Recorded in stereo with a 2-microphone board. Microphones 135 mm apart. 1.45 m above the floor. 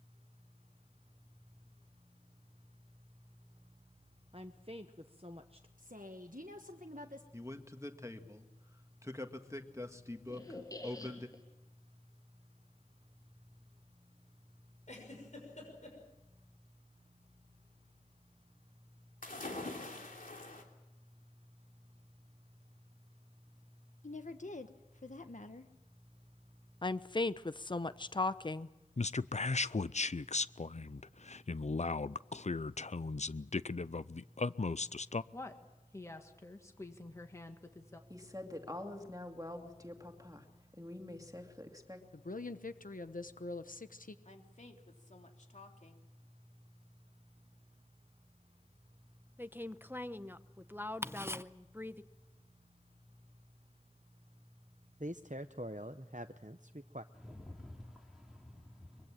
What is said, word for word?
I'm faint with so much. Say, do you know something about this? He went to the table, took up a thick, dusty book, opened it. He never did, for that matter. I'm faint with so much talking. Mister Bashwood, she exclaimed, in loud, clear tones indicative of the utmost astonishment. What? He asked her, squeezing her hand with his elbow. He said that all is now well with dear Papa, and we may safely expect the brilliant victory of this girl of sixteen. I'm faint with so much talking. They came clanging up with loud bellowing, breathing. These territorial inhabitants require...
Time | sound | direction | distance
4.3 | a woman speaking | 45° right (ahead or behind) | 0.8 m
5.8 | a woman speaking | 85° right | 1.4 m
7.3 | a man speaking | 20° right (ahead or behind) | 1.8 m
10.3 | a squeak | 25° left (ahead or behind) | 2.5 m
14.9 | a giggle | 60° left (ahead or behind) | 6.5 m
19.2 | a splash | 80° left | 3 m
24.0 | a woman speaking | 65° left (ahead or behind) | 1.4 m
26.8 | a woman speaking | 35° left (ahead or behind) | 0.7 m
29.0 | a man speaking | 55° left (ahead or behind) | 0.6 m
35.3 | a woman speaking | 20° left (ahead or behind) | 1.8 m
38.1 | a woman speaking | 25° right (ahead or behind) | 2.5 m
42.1 | a woman speaking | 80° left | 1.0 m
44.2 | a woman speaking | 60° left (ahead or behind) | 2.5 m
49.4 | a woman speaking | 15° right (ahead or behind) | 0.8 m
51.0 | ticking | 20° right (ahead or behind) | 0.5 m
55.0 | a man speaking | 65° right (ahead or behind) | 0.5 m
57.1 | a rattle | centre (ahead or behind) | 4 m